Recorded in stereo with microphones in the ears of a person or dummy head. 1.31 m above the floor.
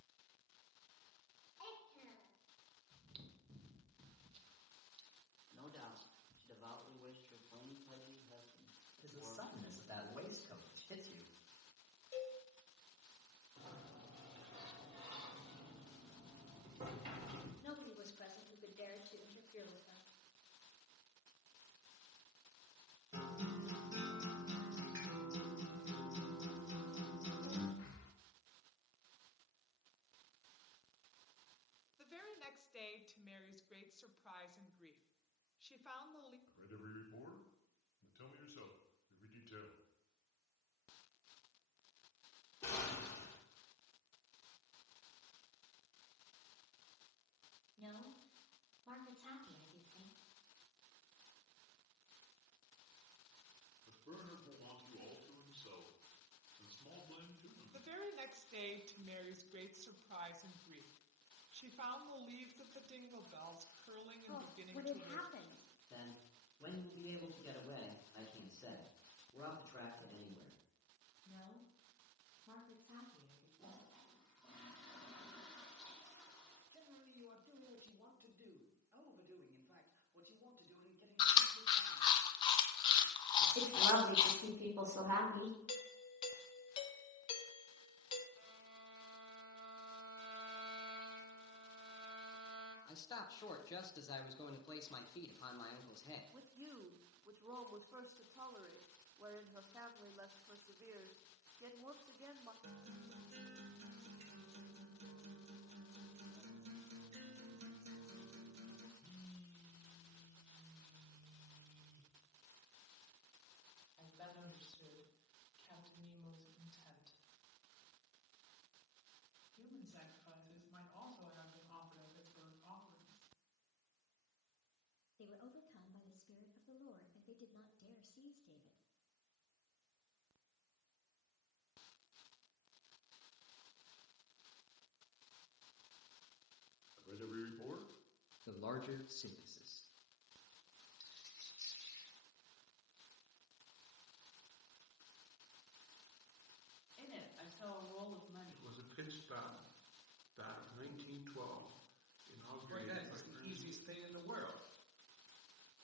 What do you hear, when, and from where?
1.6 s a child speaking: 5° left (ahead or behind), 2.5 m
2.9 s chewing: 30° right (ahead or behind), 0.8 m
5.5 s a man speaking: 5° right (ahead or behind), 2 m
9.0 s a man speaking: 15° right (ahead or behind), 1.9 m
12.1 s a cowbell: 20° left (ahead or behind), 2 m
13.6 s a sliding door: 30° right (ahead or behind), 1.5 m
17.6 s a woman speaking: 45° left (ahead or behind), 1.1 m
23.1 s a guitar: 20° right (ahead or behind), 3 m
27.8 s breathing: 70° left (ahead or behind), 0.8 m
32.0 s a woman speaking: 5° left (ahead or behind), 0.6 m
36.5 s a man speaking: 55° left (ahead or behind), 1.3 m
42.6 s an explosion: 20° left (ahead or behind), 1.7 m
47.8 s a woman speaking: 5° left (ahead or behind), 2.5 m
53.8 s a man speaking: 25° right (ahead or behind), 1.8 m
57.7 s a woman speaking: 35° right (ahead or behind), 0.5 m
64.3 s a woman speaking: 40° left (ahead or behind), 0.7 m
65.9 s a man speaking: 20° left (ahead or behind), 3 m
71.2 s a woman speaking: 10° right (ahead or behind), 1.4 m
73.6 s a toilet flushing: 5° left (ahead or behind), 2.5 m
76.7 s a man speaking: 10° right (ahead or behind), 1.6 m
81.2 s chewing: 30° left (ahead or behind), 0.7 m
83.5 s a woman speaking: 10° right (ahead or behind), 1.7 m
85.7 s a doorbell: 30° left (ahead or behind), 0.7 m
88.4 s a violin: 30° right (ahead or behind), 1.2 m
92.8 s a man speaking: 25° left (ahead or behind), 0.6 m
96.3 s a woman speaking: 15° right (ahead or behind), 0.6 m
102.6 s a guitar: 35° right (ahead or behind), 0.7 m
109.0 s a phone buzzing: 15° left (ahead or behind), 2.5 m
114.0 s a woman speaking: 5° left (ahead or behind), 3 m
119.6 s a woman speaking: 5° left (ahead or behind), 3.5 m
125.2 s a woman speaking: 65° left (ahead or behind), 0.7 m
137.0 s a man speaking: 10° left (ahead or behind), 0.8 m
138.5 s a man speaking: 70° left (ahead or behind), 0.6 m
141.0 s a dropped coin: 10° left (ahead or behind), 3.5 m
147.0 s a woman speaking: 5° left (ahead or behind), 2 m
148.5 s a man speaking: 60° right (ahead or behind), 0.9 m
152.7 s a man speaking: 70° right (ahead or behind), 1.1 m